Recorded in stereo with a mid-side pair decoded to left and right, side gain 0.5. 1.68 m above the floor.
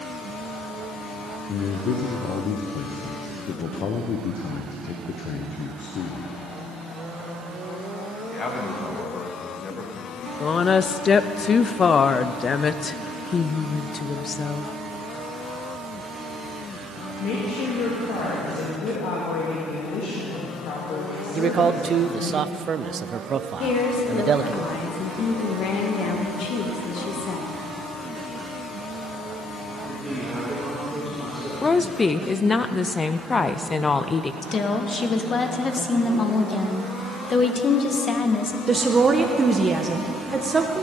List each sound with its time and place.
1.5 s a man speaking: 60° left, 1.1 m
8.2 s a man speaking: 45° left, 3 m
10.4 s a woman speaking: 40° left, 0.6 m
17.2 s a woman speaking: 65° left, 3 m
21.4 s a man speaking: 50° right, 0.7 m
23.6 s a woman speaking: 65° left, 2 m
29.8 s a man speaking: 15° right, 3 m
31.6 s a woman speaking: 30° left, 0.6 m
34.4 s a woman speaking: 40° left, 1.5 m
38.7 s a woman speaking: 30° right, 1.1 m